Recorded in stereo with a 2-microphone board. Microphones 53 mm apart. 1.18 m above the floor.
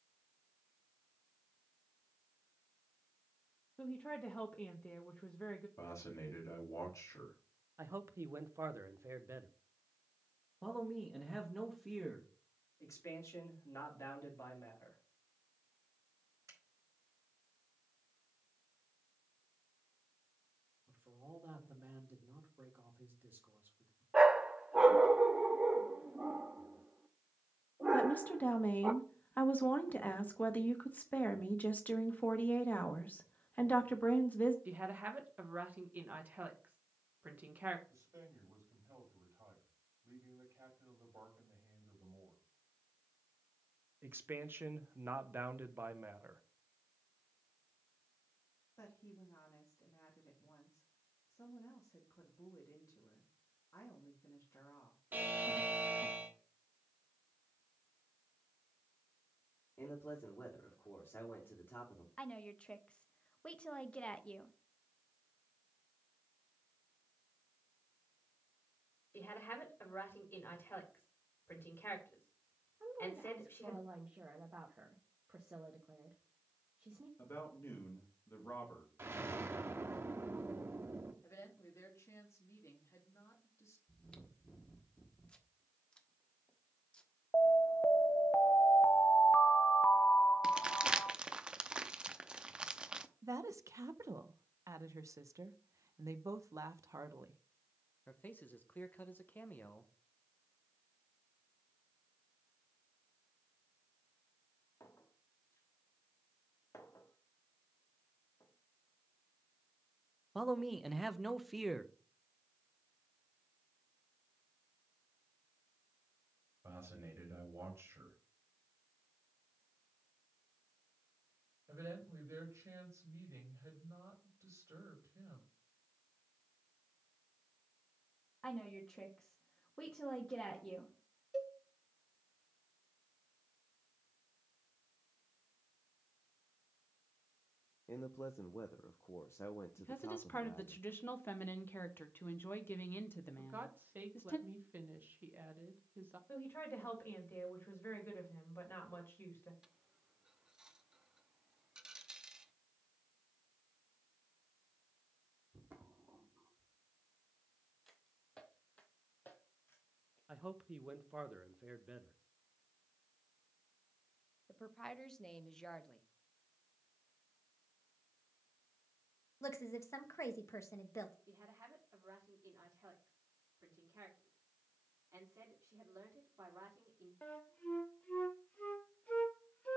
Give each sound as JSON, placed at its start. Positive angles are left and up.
{"t": 3.8, "sound": "a woman speaking", "side_deg": 25, "distance_m": 0.8}
{"t": 5.8, "sound": "a man speaking", "side_deg": 80, "distance_m": 2.0}
{"t": 7.8, "sound": "a man speaking", "side_deg": -55, "distance_m": 0.8}
{"t": 10.6, "sound": "a man speaking", "side_deg": 0, "distance_m": 1.5}
{"t": 12.8, "sound": "a man speaking", "side_deg": 75, "distance_m": 3.0}
{"t": 16.5, "sound": "a finger snap", "side_deg": -80, "distance_m": 4.0}
{"t": 20.9, "sound": "a man speaking", "side_deg": -40, "distance_m": 1.9}
{"t": 24.1, "sound": "a dog barking", "side_deg": -20, "distance_m": 0.7}
{"t": 27.9, "sound": "a woman speaking", "side_deg": 35, "distance_m": 1.3}
{"t": 34.6, "sound": "a woman speaking", "side_deg": -30, "distance_m": 1.5}
{"t": 37.9, "sound": "a man speaking", "side_deg": -80, "distance_m": 4.0}
{"t": 44.0, "sound": "a man speaking", "side_deg": -40, "distance_m": 0.8}
{"t": 48.8, "sound": "a woman speaking", "side_deg": 80, "distance_m": 2.0}
{"t": 55.1, "sound": "a buzzer", "side_deg": -35, "distance_m": 1.5}
{"t": 59.8, "sound": "a man speaking", "side_deg": 40, "distance_m": 2.5}
{"t": 62.2, "sound": "a woman speaking", "side_deg": 20, "distance_m": 0.9}
{"t": 69.1, "sound": "a woman speaking", "side_deg": 45, "distance_m": 3.0}
{"t": 72.8, "sound": "a woman speaking", "side_deg": -40, "distance_m": 1.3}
{"t": 77.2, "sound": "a man speaking", "side_deg": 50, "distance_m": 2.0}
{"t": 79.0, "sound": "an explosion", "side_deg": -50, "distance_m": 1.0}
{"t": 81.2, "sound": "a woman speaking", "side_deg": 65, "distance_m": 2.0}
{"t": 83.9, "sound": "chewing", "side_deg": 20, "distance_m": 1.3}
{"t": 87.3, "sound": "an alarm", "side_deg": 40, "distance_m": 0.7}
{"t": 90.4, "sound": "crumpling", "side_deg": -20, "distance_m": 0.6}
{"t": 93.2, "sound": "a woman speaking", "side_deg": -75, "distance_m": 0.7}
{"t": 98.1, "sound": "a man speaking", "side_deg": 35, "distance_m": 0.8}
{"t": 104.8, "sound": "a clink", "side_deg": 75, "distance_m": 1.2}
{"t": 110.3, "sound": "a man speaking", "side_deg": 0, "distance_m": 0.7}
{"t": 116.6, "sound": "a man speaking", "side_deg": -60, "distance_m": 4.5}
{"t": 121.7, "sound": "a woman speaking", "side_deg": -75, "distance_m": 4.0}
{"t": 128.4, "sound": "a woman speaking", "side_deg": 25, "distance_m": 1.3}
{"t": 131.3, "sound": "a cowbell", "side_deg": -5, "distance_m": 1.1}
{"t": 137.9, "sound": "a man speaking", "side_deg": 55, "distance_m": 0.5}
{"t": 139.8, "sound": "a woman speaking", "side_deg": 40, "distance_m": 0.8}
{"t": 143.4, "sound": "a woman speaking", "side_deg": -40, "distance_m": 1.2}
{"t": 146.3, "sound": "a woman speaking", "side_deg": 50, "distance_m": 2.0}
{"t": 149.6, "sound": "a dropped coin", "side_deg": -15, "distance_m": 0.7}
{"t": 155.5, "sound": "footsteps", "side_deg": -40, "distance_m": 2.0}
{"t": 160.3, "sound": "a man speaking", "side_deg": -20, "distance_m": 0.6}
{"t": 164.5, "sound": "a woman speaking", "side_deg": 10, "distance_m": 0.8}
{"t": 169.4, "sound": "a woman speaking", "side_deg": 65, "distance_m": 1.1}
{"t": 171.3, "sound": "a woman speaking", "side_deg": -75, "distance_m": 3.0}
{"t": 177.2, "sound": "a flute", "side_deg": 30, "distance_m": 0.7}